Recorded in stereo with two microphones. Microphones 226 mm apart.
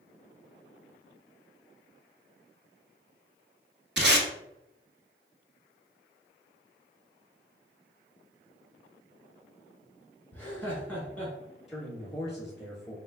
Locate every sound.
4.0 s tape being pulled: 55° right (ahead or behind), 0.7 m
10.3 s laughter: 5° left (ahead or behind), 1.1 m
11.7 s a man speaking: centre (ahead or behind), 2.0 m